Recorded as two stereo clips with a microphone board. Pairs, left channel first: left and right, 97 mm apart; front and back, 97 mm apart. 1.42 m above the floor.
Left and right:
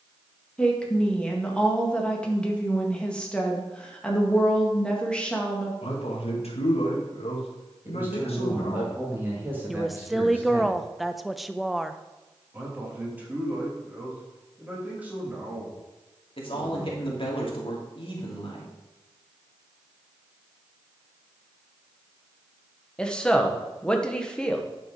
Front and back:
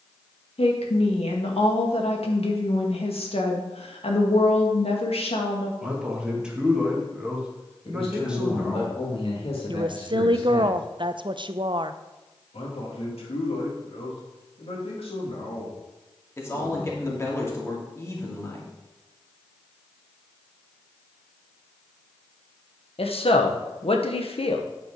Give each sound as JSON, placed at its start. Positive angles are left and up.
{"t": 0.6, "sound": "a woman speaking", "azimuth_deg": 10, "distance_m": 1.7}
{"t": 5.8, "sound": "a man speaking", "azimuth_deg": 100, "distance_m": 1.8}
{"t": 7.8, "sound": "a man speaking", "azimuth_deg": -20, "distance_m": 2.5}
{"t": 9.7, "sound": "a woman speaking", "azimuth_deg": 180, "distance_m": 0.5}
{"t": 12.5, "sound": "a man speaking", "azimuth_deg": -15, "distance_m": 3.0}
{"t": 16.4, "sound": "a man speaking", "azimuth_deg": 65, "distance_m": 2.5}
{"t": 23.0, "sound": "a man speaking", "azimuth_deg": 10, "distance_m": 1.2}